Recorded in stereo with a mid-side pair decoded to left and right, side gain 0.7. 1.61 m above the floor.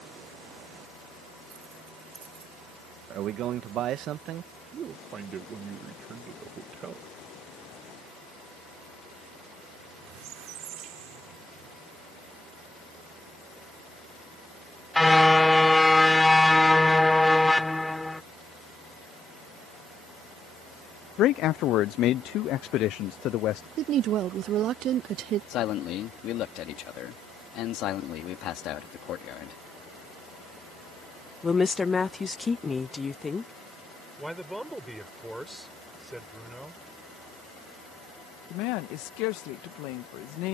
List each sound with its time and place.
1.5 s keys jangling: 35° right; by 2.5 s 25° right
3.1 s a man speaking: 50° right
4.7 s a man speaking: 35° right
9.8 s a squeak: 55° right
14.9 s a car horn: 10° left
21.2 s a man speaking: 55° left
23.8 s a woman speaking: 45° right
25.5 s a man speaking: 55° left
31.4 s a woman speaking: 20° left
34.2 s a man speaking: 5° right
38.5 s a woman speaking: 65° left